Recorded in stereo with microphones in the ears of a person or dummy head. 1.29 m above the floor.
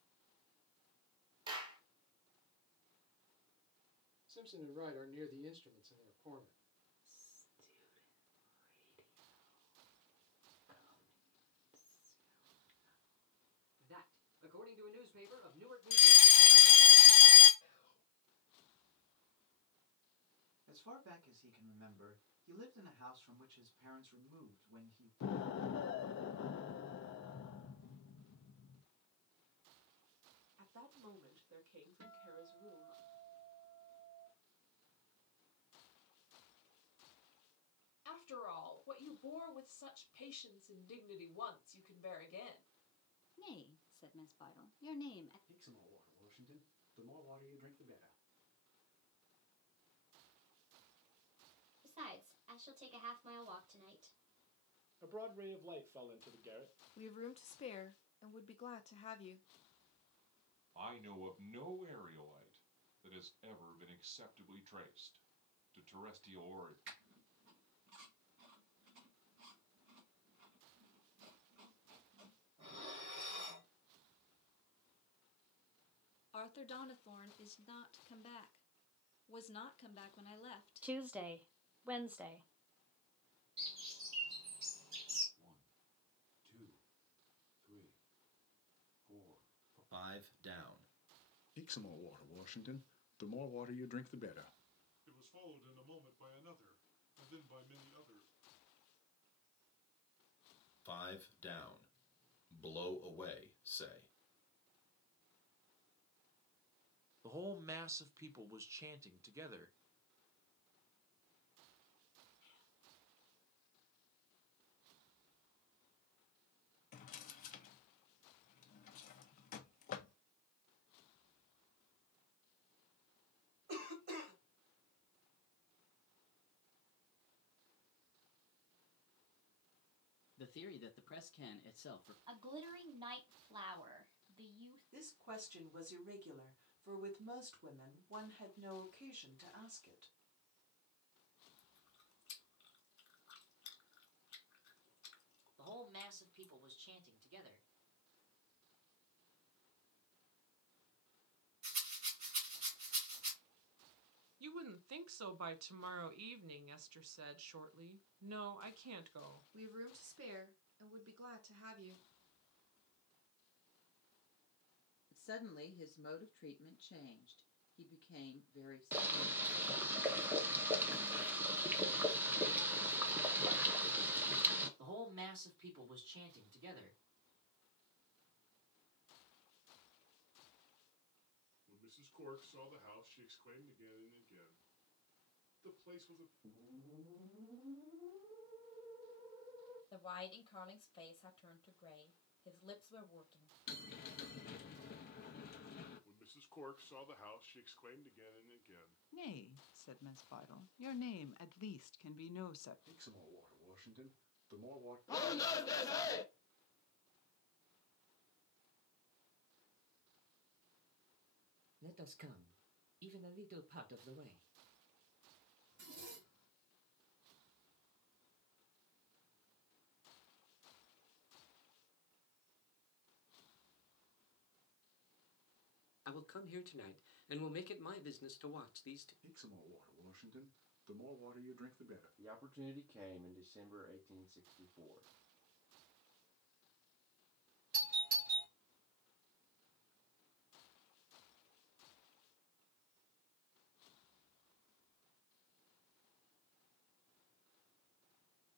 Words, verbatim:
Simpson and Wright are near the instruments in their corner. Student radio coming soon. That, according to a newspaper of Newark, New Jersey. As far back as he can remember, he lived in a house from which his parents removed when he... At that moment, there came from Kara's room... After all, what you bore with such patience and dignity once, you can bear again. Nay, said Miss Bidle, your name... Take some more water, Washington. The more water you drink, the better. Besides, I shall take a half-mile walk tonight. A broad ray of light fell into the garret. We have room to spare, and would be glad to have you. I know of no aerolite that has ever been acceptably traced to terrestrial origin. Arthur Donnithorne is not come back. Was not come back when I left. Tuesday. Wednesday. One, two, three, four, five down. Take some more water, Washington. The more water you drink, the better. It was followed in a moment by another, and then by many others. Five down. Blow away, say. The whole mass of people was chanting together. The theory that the press can itself... A glittering night flower. The youth... This question was irregular, for with most women, one had no occasion to ask it. The whole mass of people was chanting together. You wouldn't think so by tomorrow evening, Esther said shortly. No, I can't go. We have room to spare, and would be glad to have you. Suddenly, his mode of treatment changed. He became very serious. The whole mass of people was chanting together. When Missus Cork saw the house, she exclaimed again and again. The place was a... The white in Carling's face had turned to grey. His lips were working. When Missus Cork saw the house, she exclaimed again and again. Nay, said Miss Bidle, your name, at least, can be no such... Take some more water, Washington. The more water... Oh, no, no, Let us come, even a little part of the way. I will come here tonight, and will make it my business to watch these two. Take some more water, Washington. The more water you drink, the better. The opportunity came in December eighteen sixty-four.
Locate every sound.
1.5 s a clap: 25° right (ahead or behind), 0.9 m
4.3 s a man speaking: 25° right (ahead or behind), 1.1 m
7.0 s whispering: 35° right (ahead or behind), 1.2 m
13.8 s a man speaking: 60° right (ahead or behind), 1.3 m
15.9 s a fire alarm: 35° left (ahead or behind), 1.0 m
17.6 s whispering: 35° left (ahead or behind), 0.6 m
20.7 s a man speaking: 90° right, 1.7 m
25.2 s an explosion: 60° left (ahead or behind), 0.5 m
30.6 s a woman speaking: 75° right (ahead or behind), 1.6 m
32.0 s a guitar: 75° right (ahead or behind), 1.0 m
38.0 s a woman speaking: 90° left, 1.1 m
43.4 s a woman speaking: 25° left (ahead or behind), 0.9 m
45.5 s a man speaking: 45° right (ahead or behind), 2 m
51.8 s a woman speaking: 35° right (ahead or behind), 1.5 m
55.0 s a man speaking: 10° right (ahead or behind), 0.9 m
57.0 s a woman speaking: 35° left (ahead or behind), 0.5 m
60.8 s a man speaking: 35° right (ahead or behind), 1.1 m
66.9 s a squeak: 65° right (ahead or behind), 1.3 m
72.6 s dishes clattering: 35° right (ahead or behind), 1.8 m
76.3 s a woman speaking: 30° left (ahead or behind), 0.8 m
80.8 s a woman speaking: 10° right (ahead or behind), 0.6 m
83.6 s a bird: 50° right (ahead or behind), 1.5 m
85.4 s a man speaking: 30° right (ahead or behind), 1.6 m
89.9 s a man speaking: 65° right (ahead or behind), 0.5 m
91.6 s a man speaking: 40° left (ahead or behind), 0.7 m
95.1 s a man speaking: 75° right (ahead or behind), 1.7 m
100.8 s a man speaking: 15° left (ahead or behind), 1.4 m
107.2 s a man speaking: 15° right (ahead or behind), 0.5 m
112.4 s whispering: 65° left (ahead or behind), 1.2 m
116.9 s a drawer: 45° left (ahead or behind), 0.6 m
123.7 s a cough: 50° right (ahead or behind), 2 m
130.4 s a man speaking: 50° left (ahead or behind), 0.5 m
132.3 s a woman speaking: 20° right (ahead or behind), 1.4 m
134.9 s a woman speaking: 55° right (ahead or behind), 1.5 m
141.6 s chewing: 65° left (ahead or behind), 1.2 m
145.6 s a man speaking: 75° right (ahead or behind), 1.7 m
151.6 s a rattle: 40° right (ahead or behind), 2.5 m
154.4 s a woman speaking: 85° right, 0.6 m
159.5 s a woman speaking: 70° right (ahead or behind), 0.8 m
165.1 s a woman speaking: 55° left (ahead or behind), 0.7 m
168.9 s boiling: 10° right (ahead or behind), 0.8 m
174.8 s a man speaking: 60° right (ahead or behind), 2.0 m
181.7 s a man speaking: 65° right (ahead or behind), 2 m
186.4 s a whoosh: 20° right (ahead or behind), 0.8 m
189.9 s a woman speaking: 25° left (ahead or behind), 1.0 m
193.7 s a bell: 50° left (ahead or behind), 0.6 m
196.1 s a man speaking: 10° left (ahead or behind), 0.8 m
199.1 s a woman speaking: 80° left, 0.5 m
202.9 s a man speaking: 45° right (ahead or behind), 2 m
205.1 s a shout: 20° left (ahead or behind), 0.7 m
211.8 s a man speaking: 40° right (ahead or behind), 0.6 m
215.7 s a zipper: 65° right (ahead or behind), 2 m
226.1 s a man speaking: 70° left (ahead or behind), 1.0 m
229.2 s a man speaking: 80° right, 1.2 m
232.2 s a man speaking: 15° right (ahead or behind), 0.7 m
237.7 s a doorbell: 40° right (ahead or behind), 1.3 m